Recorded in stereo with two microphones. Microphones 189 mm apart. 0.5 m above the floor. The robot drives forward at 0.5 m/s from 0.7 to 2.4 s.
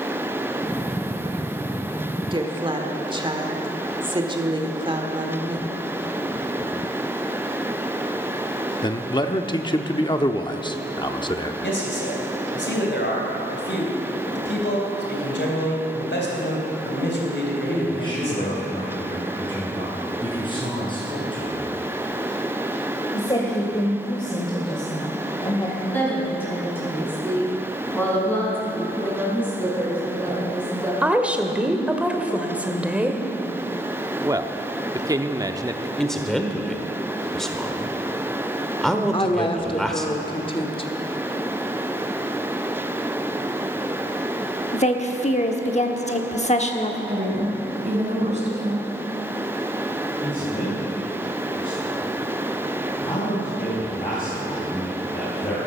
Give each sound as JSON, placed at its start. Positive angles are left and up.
{"t": 2.3, "sound": "a woman speaking", "side_deg": -25, "distance_m": 1.3}
{"t": 8.8, "sound": "a man speaking", "side_deg": 25, "distance_m": 0.7}
{"t": 11.6, "sound": "a man speaking", "side_deg": 70, "distance_m": 3.5}
{"t": 17.6, "sound": "a man speaking", "side_deg": 25, "distance_m": 6.5}
{"t": 23.1, "sound": "a woman speaking", "side_deg": 25, "distance_m": 1.9}
{"t": 25.9, "sound": "a woman speaking", "side_deg": 10, "distance_m": 4.0}
{"t": 31.0, "sound": "a woman speaking", "side_deg": -5, "distance_m": 1.4}
{"t": 34.2, "sound": "a man speaking", "side_deg": -20, "distance_m": 0.7}
{"t": 36.0, "sound": "a man speaking", "side_deg": 0, "distance_m": 1.2}
{"t": 39.1, "sound": "a woman speaking", "side_deg": 25, "distance_m": 1.2}
{"t": 44.7, "sound": "a woman speaking", "side_deg": 35, "distance_m": 1.1}
{"t": 47.1, "sound": "a woman speaking", "side_deg": -40, "distance_m": 4.5}
{"t": 50.2, "sound": "a man speaking", "side_deg": 25, "distance_m": 3.5}